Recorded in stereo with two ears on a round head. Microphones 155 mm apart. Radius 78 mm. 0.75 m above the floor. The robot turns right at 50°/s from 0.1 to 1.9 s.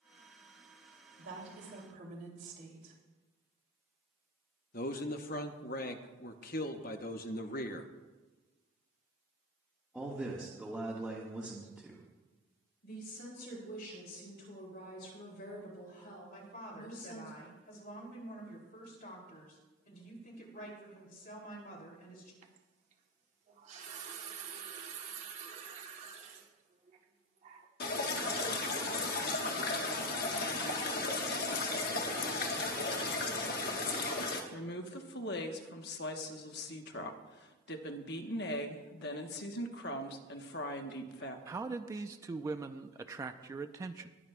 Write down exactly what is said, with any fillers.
That is their permanent state. Those in the front rank were killed by those in the rear. All this the lad lay and listened to. These censored wishes seemed to arise from a veritable hell. My father, said I, has long been one of your first doctors, and do you think it right for him to sell my mother and his... Remove the fillets from slices of sea trout. Dip in beaten egg, then in seasoned crumbs, and fry in deep fat. How did these two women attract your attention?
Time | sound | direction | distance
1.2 | a woman speaking | 85° right | 3 m
4.7 | a man speaking | 50° left (ahead or behind) | 0.8 m
9.9 | a man speaking | 10° right (ahead or behind) | 1.3 m
12.8 | a woman speaking | 55° left (ahead or behind) | 4.5 m
16.3 | a woman speaking | 50° left (ahead or behind) | 2.5 m
22.4 | a running tap | 40° right (ahead or behind) | 1.1 m
27.8 | dripping | 55° left (ahead or behind) | 1.2 m
34.5 | a woman speaking | 60° left (ahead or behind) | 1.1 m
41.5 | a man speaking | 15° right (ahead or behind) | 0.5 m